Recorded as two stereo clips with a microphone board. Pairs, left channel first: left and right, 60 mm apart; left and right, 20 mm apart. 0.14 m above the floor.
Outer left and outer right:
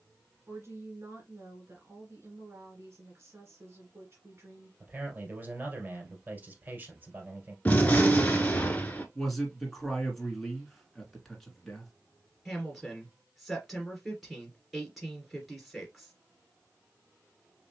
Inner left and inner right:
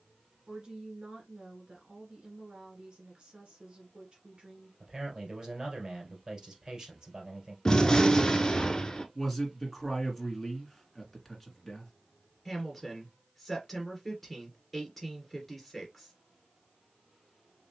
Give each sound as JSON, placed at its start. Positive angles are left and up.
{"t": 0.5, "sound": "a woman speaking", "side_deg": -45, "distance_m": 2.0}
{"t": 4.8, "sound": "a man speaking", "side_deg": -30, "distance_m": 2.5}
{"t": 7.7, "sound": "a gunshot", "side_deg": 25, "distance_m": 1.1}
{"t": 9.2, "sound": "a man speaking", "side_deg": 5, "distance_m": 1.8}
{"t": 12.4, "sound": "a woman speaking", "side_deg": 0, "distance_m": 2.5}